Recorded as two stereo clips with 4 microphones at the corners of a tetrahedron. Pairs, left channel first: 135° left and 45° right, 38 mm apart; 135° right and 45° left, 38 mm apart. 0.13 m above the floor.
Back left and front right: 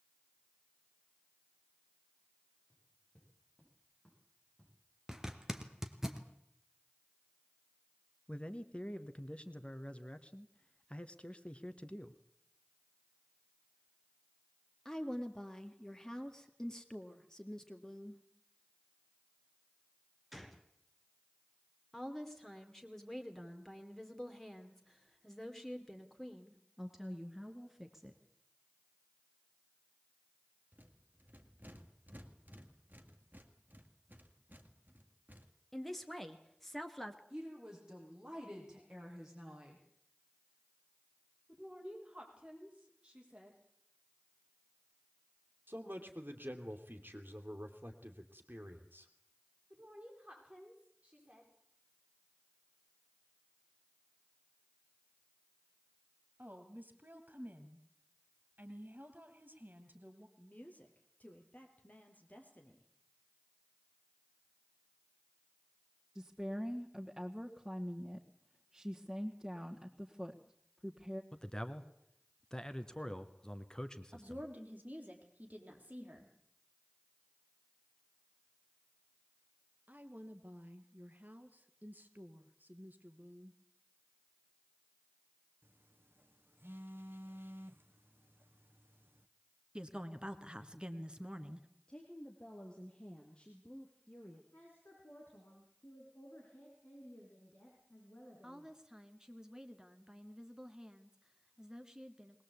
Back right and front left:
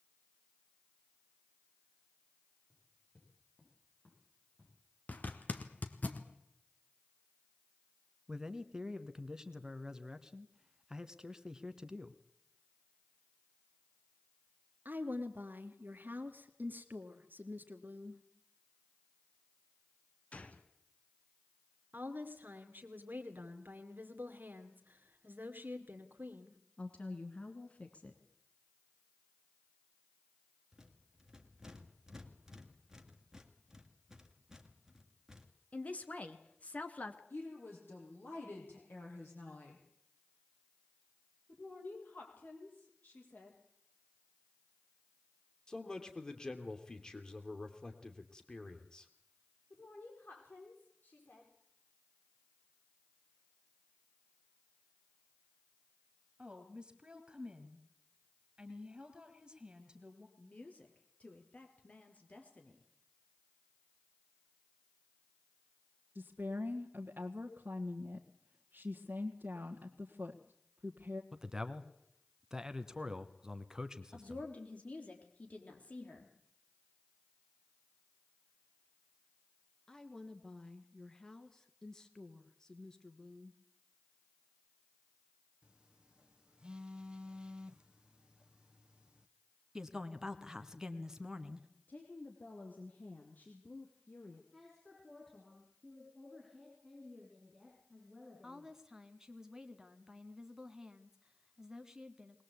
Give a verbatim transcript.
With any theory of the conditions of our resurrection, I have scarcely here to do. I want to buy your house and store, said Mister Bloom. All this time she was waited on by invisible hands, as though she had been a queen. I'll tell you how we'll fix it. In this way, self-love... Peter was delighted to air his nine. Good morning, Hopkins, she said. So much for the general features of a reflective experience. Good morning, Hopkins, she said. Oh, Miss Brill, come in. And he held out his hand to the... Music to effect man's destiny. Despairing of ever climbing it, she sank down at the foot, prepared... What the devil? That editorial was on the coaching system. Absorbed in his music, he did not see her. I want to buy your house and store, said Mister Bloom. She is going about the house again this morning. Taking the bellows in hand, she blew furious. As for poor Tom, he was over head and ears in debt as well as... All this time she was waited on by invisible hands, as though she had been a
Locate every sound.
2.7 s footsteps: 160° right, 9.5 m
5.1 s a zipper: 120° right, 1.8 m
8.3 s a man speaking: 110° left, 1.3 m
14.8 s a woman speaking: 65° left, 1.9 m
20.3 s a gunshot: 135° right, 1.6 m
21.9 s a woman speaking: 55° left, 2.5 m
26.8 s a woman speaking: 125° right, 2.0 m
30.7 s a rattle: 30° right, 1.9 m
35.7 s a man speaking: 140° right, 1.7 m
37.3 s a woman speaking: 120° right, 5.5 m
41.5 s a woman speaking: 105° right, 5.5 m
45.7 s a man speaking: 65° right, 2.5 m
49.7 s a woman speaking: 105° right, 9.5 m
56.4 s a woman speaking: 20° right, 2.5 m
60.4 s a woman speaking: straight behind, 3.5 m
66.2 s a woman speaking: 30° left, 1.8 m
71.3 s a man speaking: 95° left, 1.3 m
74.1 s a woman speaking: 90° right, 4 m
79.9 s a woman speaking: 65° right, 2.0 m
85.6 s a phone buzzing: 25° right, 1.0 m
89.8 s a woman speaking: 15° right, 1.4 m
91.9 s a woman speaking: 165° right, 2.5 m
94.5 s a woman speaking: 145° left, 6 m
98.4 s a woman speaking: 10° right, 1.4 m